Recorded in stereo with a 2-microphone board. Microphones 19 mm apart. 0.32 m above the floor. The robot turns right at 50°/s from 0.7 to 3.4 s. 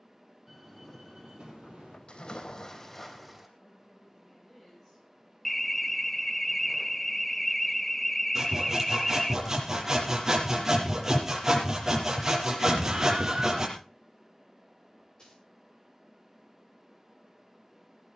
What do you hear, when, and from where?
0.5 s a door slam: 165° right, 6 m; by 2.0 s 100° right, 6 m
2.1 s a splash: 120° left, 3.5 m; by 3.5 s 170° right, 3.5 m
3.6 s a woman speaking: 20° left (ahead or behind), 8 m
5.5 s an alarm: 15° left (ahead or behind), 0.6 m
8.3 s sawing: 20° right (ahead or behind), 6 m
12.7 s an explosion: 45° right (ahead or behind), 1.3 m
15.2 s a dropped coin: 35° left (ahead or behind), 9 m